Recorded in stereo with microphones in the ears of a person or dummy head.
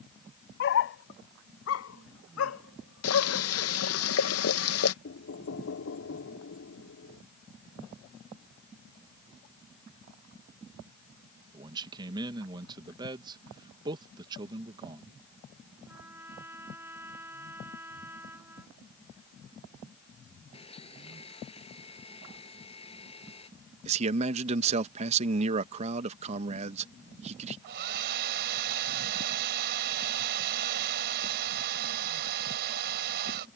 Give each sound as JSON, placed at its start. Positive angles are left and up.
{"t": 0.6, "sound": "a dog barking", "side_deg": 65}
{"t": 3.0, "sound": "boiling", "side_deg": 70}
{"t": 5.0, "sound": "knocking", "side_deg": 70}
{"t": 11.5, "sound": "a man speaking", "side_deg": -20}
{"t": 15.9, "sound": "a trumpet", "side_deg": -20}
{"t": 20.5, "sound": "a blender", "side_deg": 25}
{"t": 23.9, "sound": "a man speaking", "side_deg": -30}
{"t": 27.7, "sound": "a hair dryer", "side_deg": -50}